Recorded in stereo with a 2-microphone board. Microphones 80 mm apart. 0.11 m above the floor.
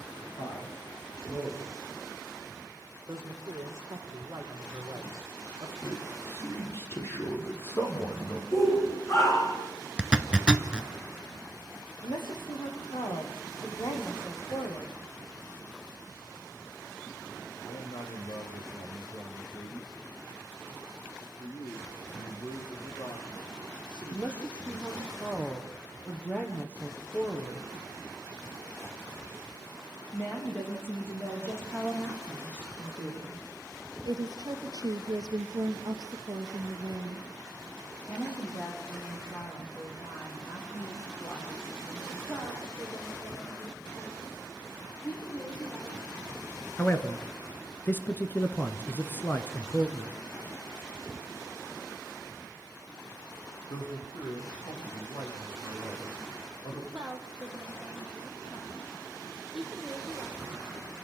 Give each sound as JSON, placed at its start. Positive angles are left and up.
{"t": 0.4, "sound": "a man speaking", "side_deg": 45, "distance_m": 9.5}
{"t": 3.1, "sound": "a man speaking", "side_deg": -35, "distance_m": 4.5}
{"t": 5.8, "sound": "a man speaking", "side_deg": 35, "distance_m": 4.5}
{"t": 8.5, "sound": "a shout", "side_deg": 35, "distance_m": 6.5}
{"t": 10.0, "sound": "a zipper", "side_deg": -10, "distance_m": 1.1}
{"t": 12.0, "sound": "a woman speaking", "side_deg": 65, "distance_m": 4.0}
{"t": 17.6, "sound": "a man speaking", "side_deg": 65, "distance_m": 4.0}
{"t": 24.1, "sound": "a woman speaking", "side_deg": 15, "distance_m": 2.5}
{"t": 30.1, "sound": "a woman speaking", "side_deg": 30, "distance_m": 7.0}
{"t": 34.0, "sound": "a woman speaking", "side_deg": -60, "distance_m": 2.0}
{"t": 38.0, "sound": "a woman speaking", "side_deg": 50, "distance_m": 6.0}
{"t": 42.3, "sound": "a woman speaking", "side_deg": 30, "distance_m": 6.5}
{"t": 46.8, "sound": "a man speaking", "side_deg": 25, "distance_m": 1.3}
{"t": 53.7, "sound": "a man speaking", "side_deg": 65, "distance_m": 7.5}
{"t": 56.9, "sound": "a woman speaking", "side_deg": -10, "distance_m": 4.0}